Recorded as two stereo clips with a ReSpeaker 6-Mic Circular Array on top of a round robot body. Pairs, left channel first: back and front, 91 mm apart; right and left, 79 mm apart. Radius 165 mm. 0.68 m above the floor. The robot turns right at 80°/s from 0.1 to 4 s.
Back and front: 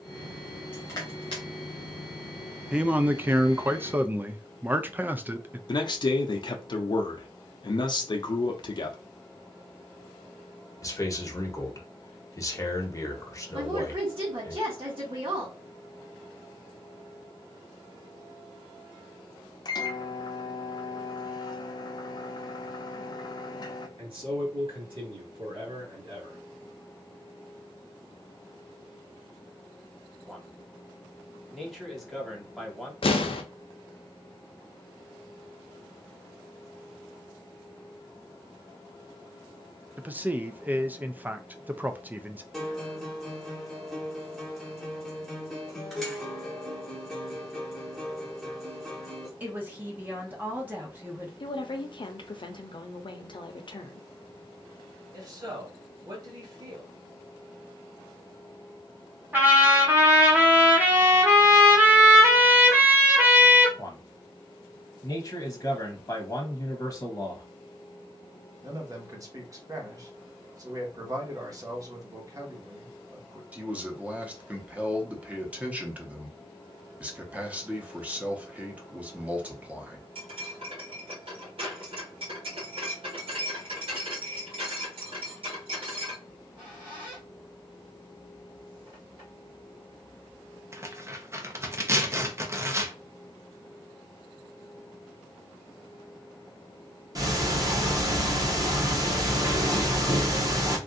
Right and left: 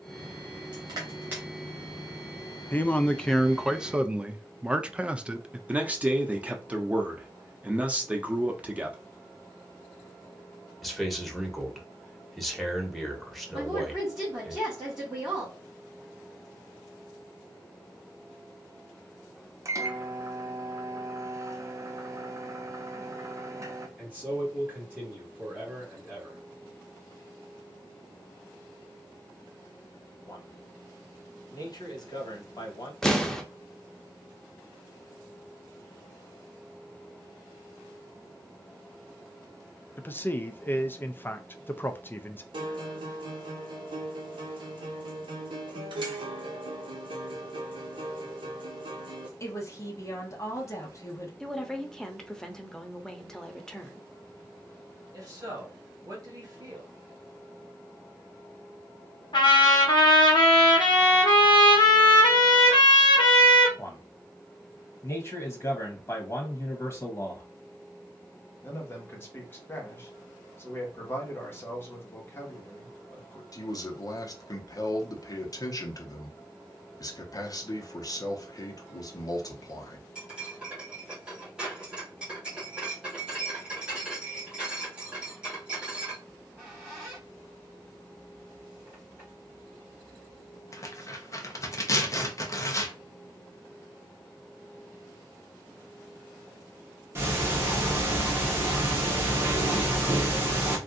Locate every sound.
0.7 s crushing: 105° left, 0.7 m; by 1.4 s 165° left, 0.7 m
2.7 s a man speaking: 65° right, 0.5 m; by 5.6 s 35° left, 0.5 m
5.7 s a man speaking: 160° left, 0.7 m
10.8 s a man speaking: straight behind, 1.2 m
13.5 s a woman speaking: 5° left, 1.9 m
19.6 s a microwave: 140° left, 0.6 m
24.0 s a man speaking: 20° left, 2.5 m
30.3 s a man speaking: 90° right, 1.6 m
33.0 s an explosion: 175° right, 0.7 m
40.0 s a man speaking: 55° right, 0.6 m
42.5 s a guitar: 90° left, 0.6 m
49.4 s a woman speaking: 65° right, 1.2 m
51.4 s a woman speaking: 170° right, 0.8 m
55.1 s a man speaking: 50° left, 1.8 m
59.3 s a trumpet: 70° right, 1.1 m
63.8 s a man speaking: 130° right, 1.2 m
68.6 s a man speaking: 35° right, 1.4 m
73.5 s a man speaking: 70° right, 1.1 m
80.2 s cutlery clinking: 10° left, 1.9 m
86.3 s a squeak: 40° left, 1.7 m
90.7 s tearing paper: 55° right, 0.8 m
97.2 s ticking: 40° left, 1.3 m